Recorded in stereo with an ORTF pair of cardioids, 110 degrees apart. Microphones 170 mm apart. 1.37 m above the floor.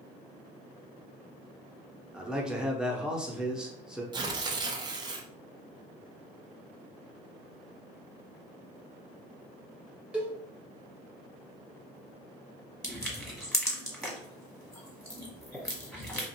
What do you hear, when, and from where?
2.1 s a man speaking: 5° right, 0.9 m
4.1 s tearing paper: 25° right, 0.5 m
10.1 s a cowbell: 5° right, 0.8 m
12.8 s crushing: 5° left, 1.3 m